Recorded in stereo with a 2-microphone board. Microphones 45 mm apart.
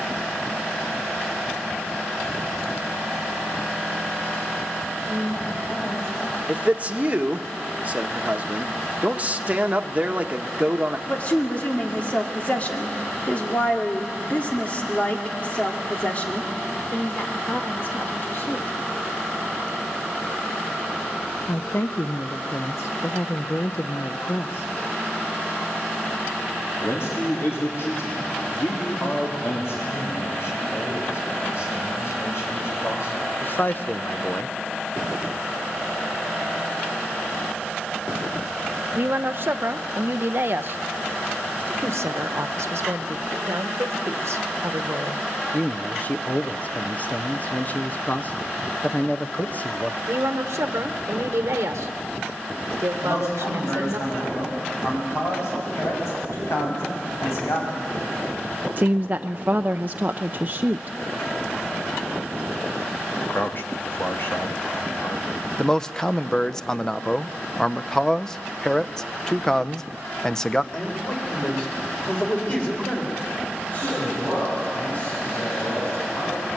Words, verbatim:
If it's you, said her husband, don't stand up there like a goat on a... But soon resuming his self-possession, his wiry, business-like self-possession. I thank you, noble prince, for having granted my request. Rescue is a duty. We are prince. Precisely, my boy. We want our supper, and you delay us. You said our office was going to be put down for tweets, Aurora. You know, she always finds things when she is crossing, but I never could see what... We want our supper, and you delay us. Still follows she and said nothing. Seems that her father has taught her to shoot. Crouched to the far side. The most common birds on the Napo are macaws, parrots, toucans, and cigar.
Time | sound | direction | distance
5.0 | a woman speaking | 20° left (ahead or behind) | 7.5 m
6.5 | a man speaking | 30° right (ahead or behind) | 1.0 m
11.1 | a woman speaking | 30° left (ahead or behind) | 2.5 m
16.9 | a woman speaking | 45° left (ahead or behind) | 2.5 m
21.5 | a woman speaking | 55° left (ahead or behind) | 0.7 m
26.8 | a man speaking | 75° left (ahead or behind) | 3.5 m
29.9 | a man speaking | 65° left (ahead or behind) | 7 m
33.4 | a man speaking | 40° left (ahead or behind) | 0.9 m
39.0 | a woman speaking | 55° right (ahead or behind) | 0.6 m
41.8 | a woman speaking | 70° right (ahead or behind) | 1.3 m
45.5 | a man speaking | 40° left (ahead or behind) | 0.8 m
50.1 | a woman speaking | 70° right (ahead or behind) | 1.2 m
53.0 | a man speaking | 80° left | 9 m
58.8 | a woman speaking | 35° right (ahead or behind) | 0.5 m
63.2 | a man speaking | 45° left (ahead or behind) | 1.7 m
65.6 | a man speaking | 15° left (ahead or behind) | 0.6 m
70.7 | a man speaking | 35° left (ahead or behind) | 4.5 m
73.7 | a man speaking | 35° left (ahead or behind) | 10 m